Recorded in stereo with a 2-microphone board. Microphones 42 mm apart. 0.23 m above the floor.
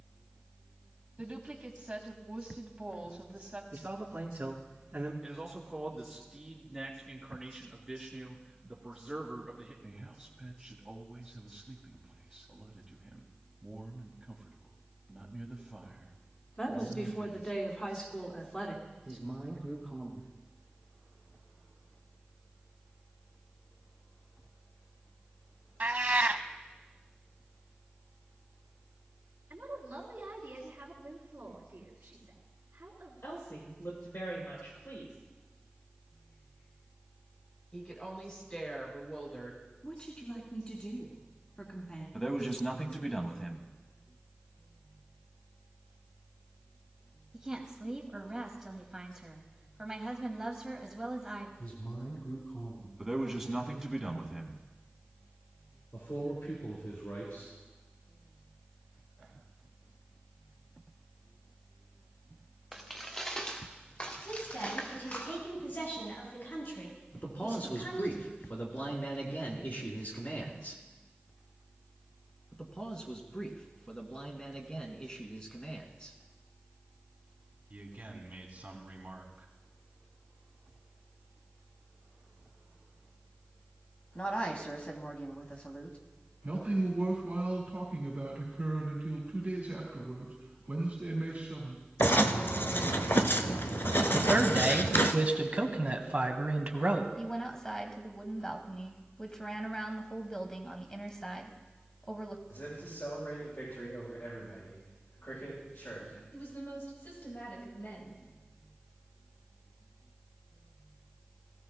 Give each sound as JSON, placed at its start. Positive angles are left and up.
{"t": 1.2, "sound": "a woman speaking", "side_deg": -35, "distance_m": 1.6}
{"t": 3.7, "sound": "a man speaking", "side_deg": -50, "distance_m": 2.5}
{"t": 5.2, "sound": "a man speaking", "side_deg": -10, "distance_m": 3.0}
{"t": 9.8, "sound": "a man speaking", "side_deg": -15, "distance_m": 1.5}
{"t": 16.6, "sound": "a woman speaking", "side_deg": 20, "distance_m": 2.5}
{"t": 19.1, "sound": "a man speaking", "side_deg": 5, "distance_m": 4.5}
{"t": 25.8, "sound": "a cat meowing", "side_deg": -45, "distance_m": 0.6}
{"t": 29.5, "sound": "a woman speaking", "side_deg": -65, "distance_m": 3.5}
{"t": 33.2, "sound": "a woman speaking", "side_deg": 80, "distance_m": 6.0}
{"t": 37.7, "sound": "a woman speaking", "side_deg": 20, "distance_m": 4.0}
{"t": 39.8, "sound": "a woman speaking", "side_deg": 25, "distance_m": 2.5}
{"t": 42.1, "sound": "a man speaking", "side_deg": 10, "distance_m": 1.4}
{"t": 47.3, "sound": "a woman speaking", "side_deg": -15, "distance_m": 1.3}
{"t": 51.6, "sound": "a man speaking", "side_deg": 55, "distance_m": 3.0}
{"t": 53.0, "sound": "a man speaking", "side_deg": -10, "distance_m": 1.9}
{"t": 55.9, "sound": "a man speaking", "side_deg": 70, "distance_m": 4.0}
{"t": 62.7, "sound": "footsteps", "side_deg": -5, "distance_m": 1.5}
{"t": 64.2, "sound": "a woman speaking", "side_deg": 55, "distance_m": 5.5}
{"t": 67.1, "sound": "a man speaking", "side_deg": 50, "distance_m": 3.0}
{"t": 72.5, "sound": "a man speaking", "side_deg": 25, "distance_m": 1.9}
{"t": 77.7, "sound": "a man speaking", "side_deg": -45, "distance_m": 2.0}
{"t": 84.2, "sound": "a man speaking", "side_deg": 35, "distance_m": 1.7}
{"t": 86.4, "sound": "a man speaking", "side_deg": -40, "distance_m": 3.5}
{"t": 92.0, "sound": "writing", "side_deg": 70, "distance_m": 0.8}
{"t": 94.1, "sound": "a man speaking", "side_deg": -40, "distance_m": 1.3}
{"t": 97.2, "sound": "a woman speaking", "side_deg": 15, "distance_m": 1.2}
{"t": 102.5, "sound": "a man speaking", "side_deg": 70, "distance_m": 8.0}
{"t": 106.3, "sound": "a woman speaking", "side_deg": 70, "distance_m": 6.5}